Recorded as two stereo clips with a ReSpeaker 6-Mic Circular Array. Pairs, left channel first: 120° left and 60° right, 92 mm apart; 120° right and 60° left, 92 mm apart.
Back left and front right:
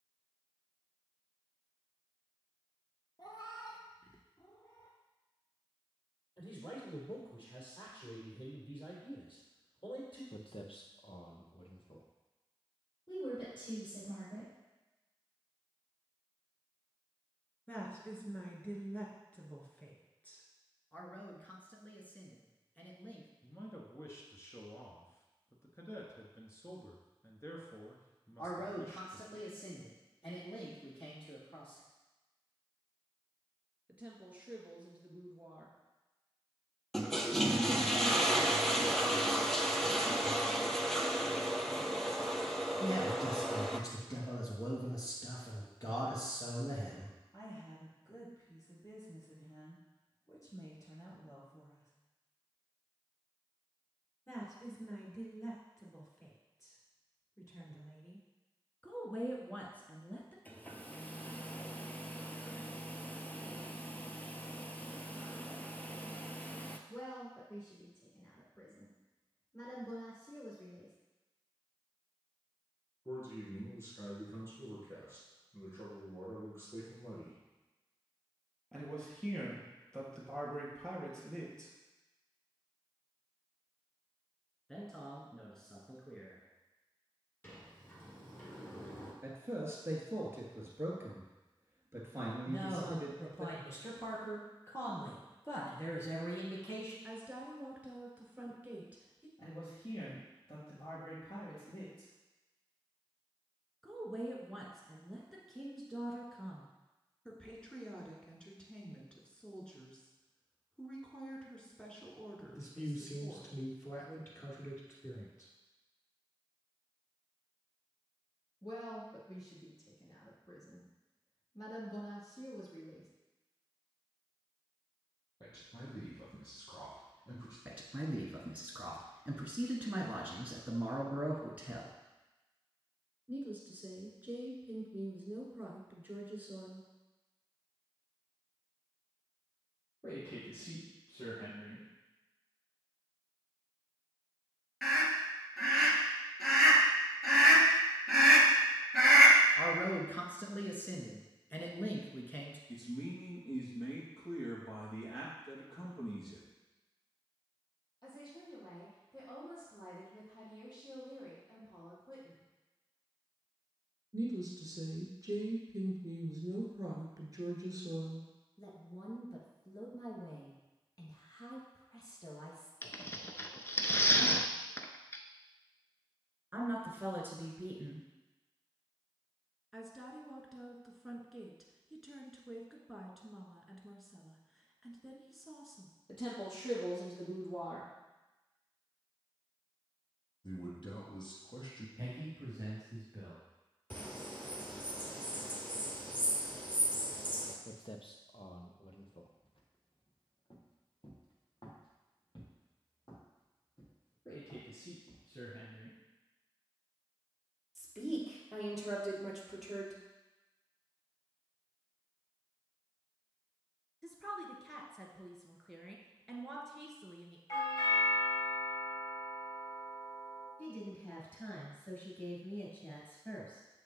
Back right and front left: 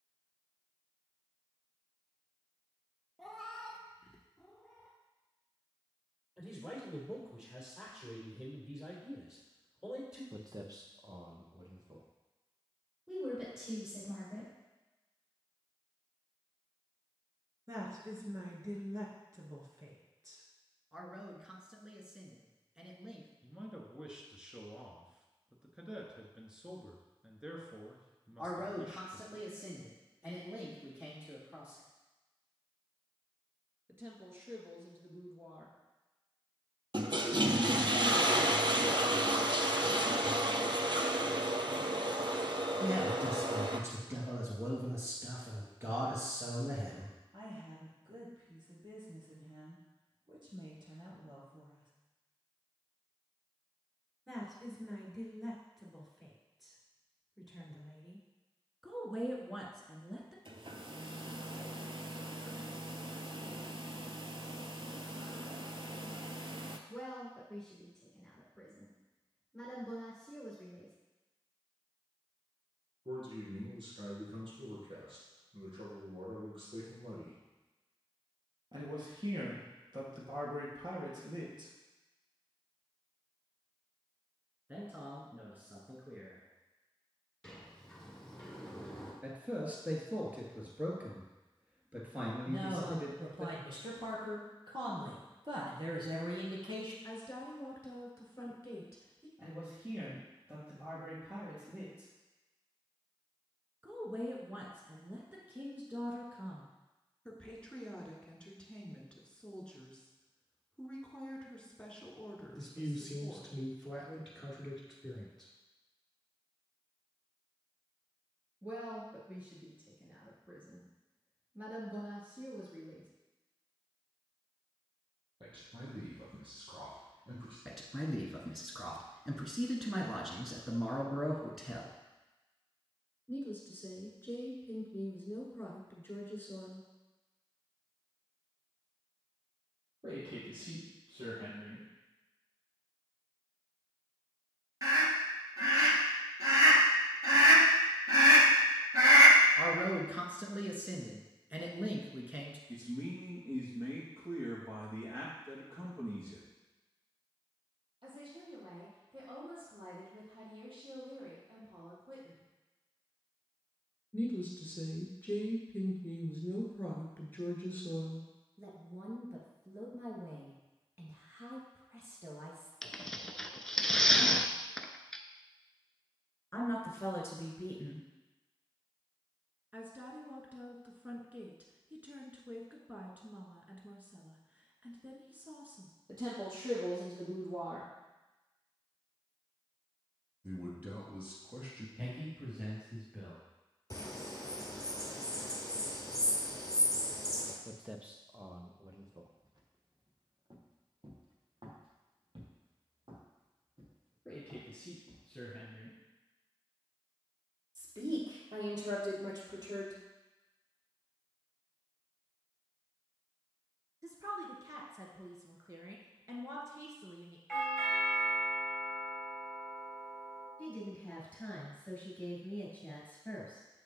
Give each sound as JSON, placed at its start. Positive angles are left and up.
{"t": 3.2, "sound": "a cat meowing", "azimuth_deg": 155, "distance_m": 0.7}
{"t": 6.4, "sound": "a man speaking", "azimuth_deg": 145, "distance_m": 3.0}
{"t": 10.3, "sound": "footsteps", "azimuth_deg": 110, "distance_m": 0.8}
{"t": 13.1, "sound": "a woman speaking", "azimuth_deg": 140, "distance_m": 3.0}
{"t": 17.7, "sound": "a woman speaking", "azimuth_deg": 60, "distance_m": 1.5}
{"t": 20.9, "sound": "a man speaking", "azimuth_deg": 125, "distance_m": 1.1}
{"t": 23.4, "sound": "a man speaking", "azimuth_deg": 135, "distance_m": 1.2}
{"t": 28.4, "sound": "a man speaking", "azimuth_deg": 125, "distance_m": 3.0}
{"t": 33.9, "sound": "a woman speaking", "azimuth_deg": 10, "distance_m": 1.6}
{"t": 36.9, "sound": "a toilet flushing", "azimuth_deg": 35, "distance_m": 0.6}
{"t": 42.8, "sound": "a man speaking", "azimuth_deg": 105, "distance_m": 2.0}
{"t": 47.3, "sound": "a woman speaking", "azimuth_deg": 75, "distance_m": 2.5}
{"t": 54.3, "sound": "a woman speaking", "azimuth_deg": 150, "distance_m": 2.0}
{"t": 58.8, "sound": "a woman speaking", "azimuth_deg": 140, "distance_m": 1.1}
{"t": 60.5, "sound": "a hair dryer", "azimuth_deg": 50, "distance_m": 0.5}
{"t": 66.9, "sound": "a woman speaking", "azimuth_deg": 160, "distance_m": 1.9}
{"t": 73.0, "sound": "a man speaking", "azimuth_deg": 65, "distance_m": 3.0}
{"t": 78.7, "sound": "a man speaking", "azimuth_deg": 40, "distance_m": 2.5}
{"t": 84.7, "sound": "a man speaking", "azimuth_deg": 50, "distance_m": 1.3}
{"t": 87.4, "sound": "a sliding door", "azimuth_deg": 165, "distance_m": 1.7}
{"t": 89.2, "sound": "a man speaking", "azimuth_deg": -10, "distance_m": 1.6}
{"t": 92.5, "sound": "a man speaking", "azimuth_deg": 70, "distance_m": 2.5}
{"t": 97.0, "sound": "a woman speaking", "azimuth_deg": -115, "distance_m": 1.3}
{"t": 99.4, "sound": "a man speaking", "azimuth_deg": 120, "distance_m": 3.0}
{"t": 103.8, "sound": "a woman speaking", "azimuth_deg": 30, "distance_m": 1.2}
{"t": 107.2, "sound": "a woman speaking", "azimuth_deg": 180, "distance_m": 1.3}
{"t": 112.5, "sound": "a man speaking", "azimuth_deg": 155, "distance_m": 1.7}
{"t": 118.6, "sound": "a woman speaking", "azimuth_deg": 125, "distance_m": 2.0}
{"t": 125.4, "sound": "a man speaking", "azimuth_deg": 80, "distance_m": 2.5}
{"t": 127.7, "sound": "a man speaking", "azimuth_deg": -30, "distance_m": 1.1}
{"t": 133.3, "sound": "a woman speaking", "azimuth_deg": -95, "distance_m": 1.3}
{"t": 140.0, "sound": "a man speaking", "azimuth_deg": 60, "distance_m": 3.0}
{"t": 144.8, "sound": "a scream", "azimuth_deg": 30, "distance_m": 2.5}
{"t": 149.6, "sound": "a man speaking", "azimuth_deg": 95, "distance_m": 1.1}
{"t": 152.7, "sound": "a man speaking", "azimuth_deg": 110, "distance_m": 3.0}
{"t": 158.0, "sound": "a woman speaking", "azimuth_deg": 85, "distance_m": 3.0}
{"t": 164.1, "sound": "a woman speaking", "azimuth_deg": -60, "distance_m": 1.4}
{"t": 168.6, "sound": "a woman speaking", "azimuth_deg": 110, "distance_m": 1.6}
{"t": 172.8, "sound": "tearing paper", "azimuth_deg": 160, "distance_m": 0.5}
{"t": 176.5, "sound": "a woman speaking", "azimuth_deg": -100, "distance_m": 1.2}
{"t": 179.7, "sound": "a woman speaking", "azimuth_deg": 25, "distance_m": 1.1}
{"t": 186.1, "sound": "a woman speaking", "azimuth_deg": 105, "distance_m": 3.0}
{"t": 190.4, "sound": "a man speaking", "azimuth_deg": 125, "distance_m": 2.0}
{"t": 192.0, "sound": "a man speaking", "azimuth_deg": -15, "distance_m": 2.0}
{"t": 193.9, "sound": "a bird", "azimuth_deg": -170, "distance_m": 0.9}
{"t": 197.7, "sound": "footsteps", "azimuth_deg": 150, "distance_m": 0.8}
{"t": 204.2, "sound": "a man speaking", "azimuth_deg": 170, "distance_m": 2.5}
{"t": 207.8, "sound": "a woman speaking", "azimuth_deg": 25, "distance_m": 2.5}
{"t": 214.0, "sound": "a woman speaking", "azimuth_deg": 35, "distance_m": 1.4}
{"t": 217.5, "sound": "a doorbell", "azimuth_deg": 155, "distance_m": 3.5}
{"t": 220.6, "sound": "a woman speaking", "azimuth_deg": 175, "distance_m": 1.9}